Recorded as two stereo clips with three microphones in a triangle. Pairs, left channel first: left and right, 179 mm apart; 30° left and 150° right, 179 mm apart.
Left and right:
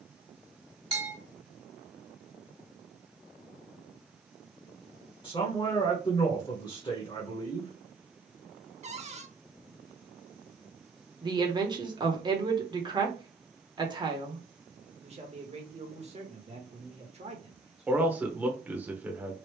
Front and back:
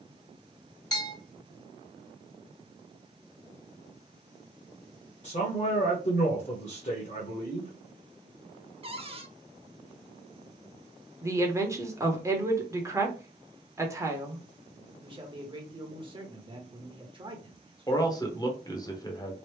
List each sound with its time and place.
0.9 s a bell: 35° right, 2 m
5.2 s a man speaking: 40° left, 1.0 m
8.8 s a cupboard door: 110° right, 0.6 m
11.2 s a woman speaking: 100° right, 0.9 m
15.0 s a man speaking: 105° right, 1.1 m
17.9 s a man speaking: 15° right, 0.9 m